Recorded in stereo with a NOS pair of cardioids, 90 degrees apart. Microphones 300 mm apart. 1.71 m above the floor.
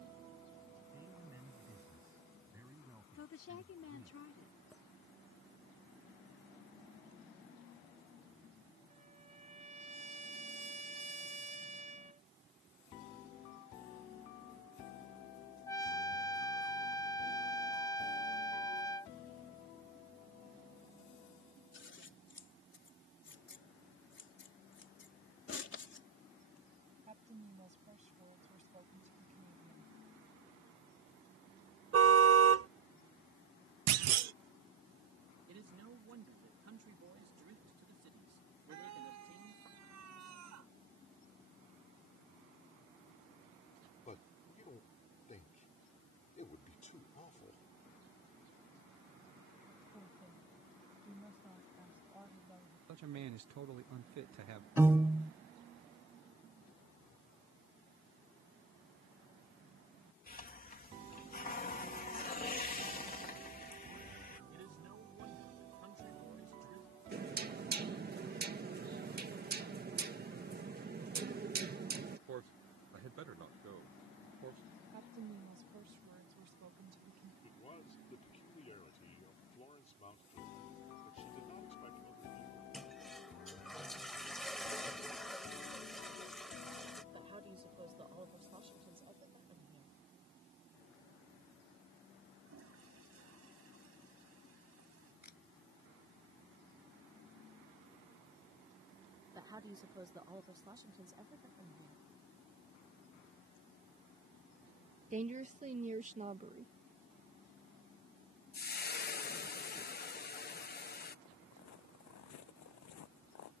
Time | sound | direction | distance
0.9 | a man speaking | 10° right | ?
3.1 | a woman speaking | 55° left | ?
4.7 | a clink | 5° left | ?
8.9 | a trumpet | 20° right | ?
15.7 | a trumpet | 10° left | ?
21.7 | scissors | 40° left | ?
27.1 | a woman speaking | 20° right | ?
31.9 | a car horn | 55° right | ?
33.9 | a clunk | 55° right | ?
35.5 | a man speaking | 55° right | ?
38.7 | a scream | 65° right | ?
44.0 | a man speaking | 25° left | ?
49.9 | a woman speaking | 5° right | ?
52.9 | a man speaking | 65° right | ?
54.8 | a piano | 10° right | ?
60.3 | a hiss | 30° left | ?
64.5 | a man speaking | 50° right | ?
67.1 | knocking | 35° right | ?
72.3 | a man speaking | 55° right | ?
74.9 | a woman speaking | 60° right | ?
77.4 | a man speaking | 20° left | ?
82.7 | a toilet flushing | straight ahead | ?
87.1 | a woman speaking | 20° right | ?
92.5 | a toilet flushing | 50° right | ?
95.2 | a camera shutter | 30° left | ?
99.3 | a woman speaking | 15° right | ?
105.1 | a woman speaking | 25° right | ?
108.5 | frying | 35° left | ?
111.2 | footsteps | 70° left | ?